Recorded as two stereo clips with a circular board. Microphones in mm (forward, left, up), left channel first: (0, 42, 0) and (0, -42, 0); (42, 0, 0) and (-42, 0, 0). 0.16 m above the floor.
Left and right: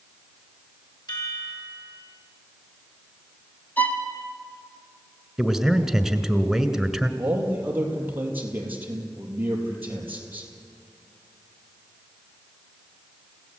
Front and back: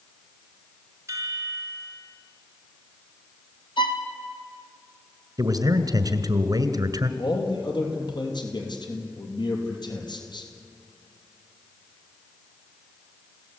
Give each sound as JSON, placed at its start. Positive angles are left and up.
{"t": 1.1, "sound": "a chime", "azimuth_deg": 125, "distance_m": 8.5}
{"t": 3.8, "sound": "a violin", "azimuth_deg": 20, "distance_m": 2.0}
{"t": 5.4, "sound": "a man speaking", "azimuth_deg": -175, "distance_m": 1.7}
{"t": 7.2, "sound": "a man speaking", "azimuth_deg": -25, "distance_m": 4.5}